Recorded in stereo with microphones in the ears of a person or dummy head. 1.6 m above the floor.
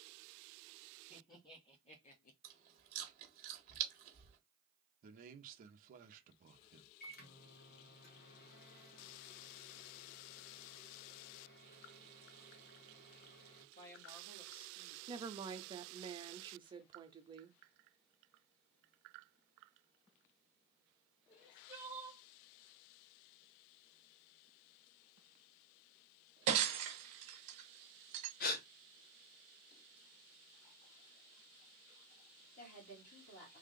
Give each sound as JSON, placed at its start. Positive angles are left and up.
{"t": 1.1, "sound": "laughter", "side_deg": 20, "distance_m": 1.4}
{"t": 2.4, "sound": "chewing", "side_deg": -45, "distance_m": 1.2}
{"t": 5.0, "sound": "a man speaking", "side_deg": -50, "distance_m": 0.8}
{"t": 7.0, "sound": "a microwave", "side_deg": 55, "distance_m": 1.4}
{"t": 13.8, "sound": "a woman speaking", "side_deg": 55, "distance_m": 1.9}
{"t": 15.1, "sound": "a woman speaking", "side_deg": -25, "distance_m": 0.6}
{"t": 21.3, "sound": "crying", "side_deg": -10, "distance_m": 1.3}
{"t": 26.5, "sound": "breaking glass", "side_deg": -40, "distance_m": 1.2}
{"t": 28.4, "sound": "a gasp", "side_deg": 55, "distance_m": 1.0}
{"t": 32.6, "sound": "a woman speaking", "side_deg": 45, "distance_m": 2.0}